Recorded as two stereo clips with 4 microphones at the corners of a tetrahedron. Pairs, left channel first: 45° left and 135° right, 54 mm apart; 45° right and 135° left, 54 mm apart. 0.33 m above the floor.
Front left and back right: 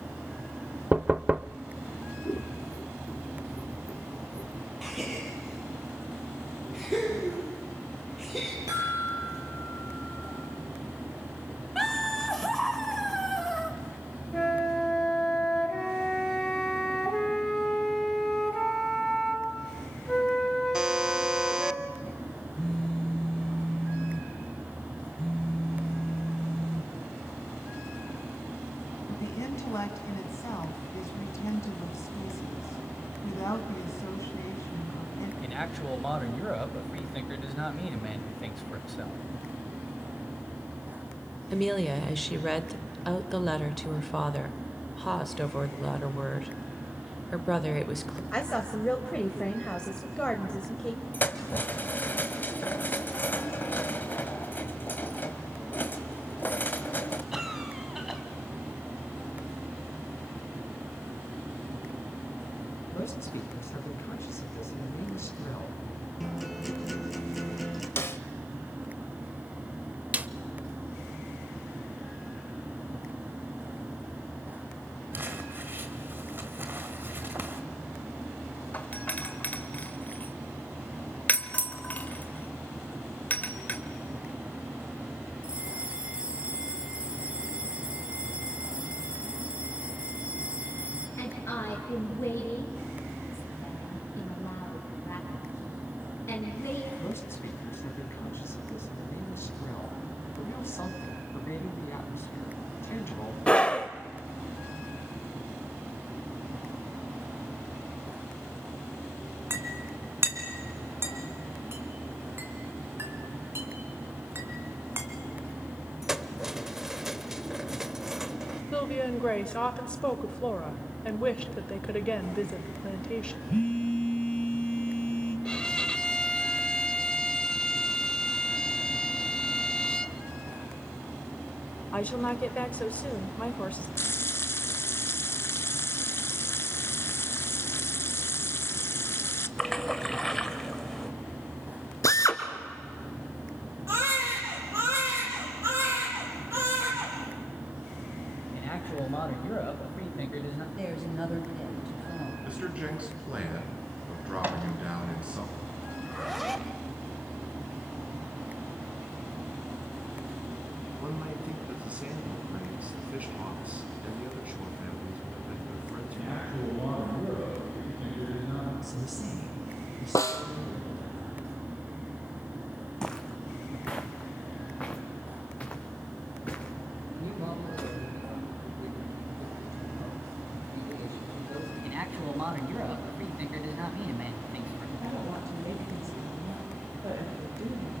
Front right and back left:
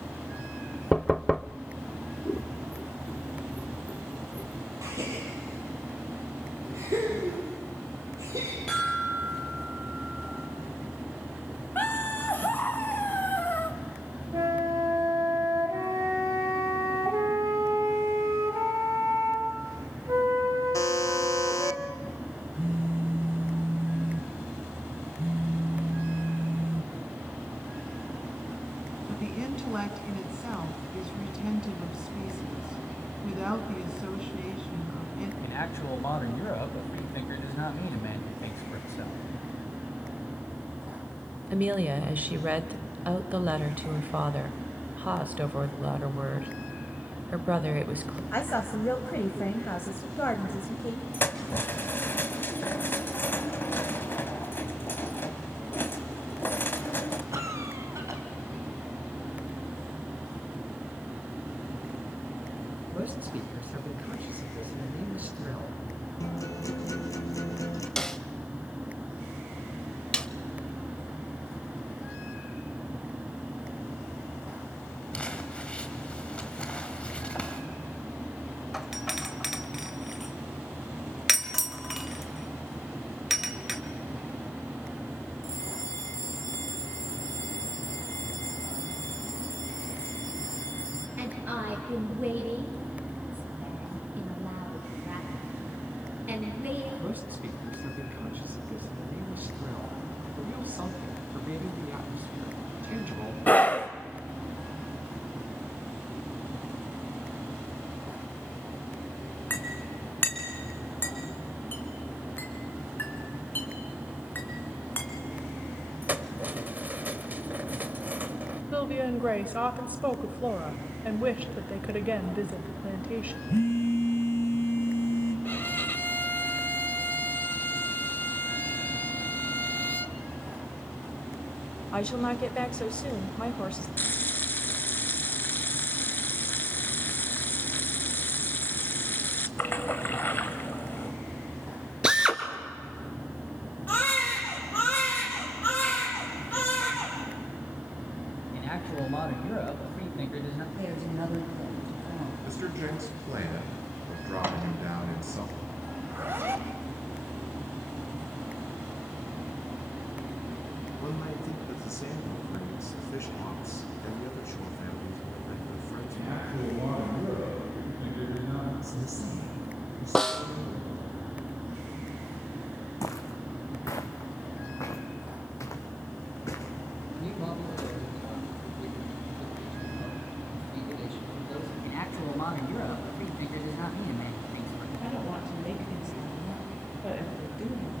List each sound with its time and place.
0.9 s knocking: 115° right, 0.6 m
2.2 s scissors: 10° left, 3 m
4.8 s a gasp: 135° left, 7.5 m
8.7 s a chime: 125° right, 9.5 m
11.8 s laughter: 35° right, 1.6 m
14.3 s a flute: 130° left, 3 m
20.7 s a buzzer: 55° right, 0.8 m
22.6 s a phone buzzing: 115° left, 1.3 m
29.1 s a woman speaking: 60° left, 3.5 m
35.4 s a man speaking: 45° right, 1.9 m
41.5 s a woman speaking: 130° left, 1.4 m
48.3 s a woman speaking: 20° right, 1.7 m
51.1 s keys jangling: straight ahead, 1.2 m
57.3 s a cough: 145° left, 3 m
62.9 s a man speaking: 80° left, 3 m
66.2 s a guitar: 45° right, 3 m
68.0 s a snare drum: 30° left, 0.8 m
70.1 s a snare drum: 100° right, 0.6 m
75.1 s crumpling: 105° right, 1.7 m
78.7 s a doorbell: 55° left, 1.5 m
85.4 s a bell: 70° right, 2.5 m
91.2 s a woman speaking: 85° left, 5.5 m
97.0 s a man speaking: 80° left, 3.5 m
103.5 s a scream: 10° right, 1.1 m
109.5 s a clink: 95° right, 2.5 m
116.0 s keys jangling: 150° left, 0.8 m
118.7 s a woman speaking: 100° left, 1.6 m
123.5 s a phone buzzing: 15° right, 2.5 m
125.5 s a violin: 20° right, 0.6 m
131.9 s a woman speaking: 10° left, 1.6 m
134.0 s frying: 10° left, 0.6 m
139.6 s a splash: 30° right, 1.6 m
142.0 s a drill: 60° left, 2 m
143.9 s a baby crying: 105° right, 7 m
148.5 s a man speaking: 10° left, 1.9 m
150.8 s a woman speaking: 145° left, 2.5 m
152.4 s a man speaking: 160° left, 5 m
154.4 s a microwave: 175° left, 1.8 m
156.0 s a zipper: 140° left, 1.6 m
161.0 s a man speaking: 70° right, 3.5 m
166.1 s a man speaking: 165° left, 10 m
168.8 s a woman speaking: 140° left, 8.5 m
170.2 s a snare drum: 35° left, 1.6 m
173.0 s footsteps: 30° right, 1.2 m; by 178.0 s 20° right, 4 m
177.1 s a man speaking: 140° right, 8 m
181.8 s a man speaking: 75° right, 2.5 m
185.0 s a woman speaking: 150° right, 7 m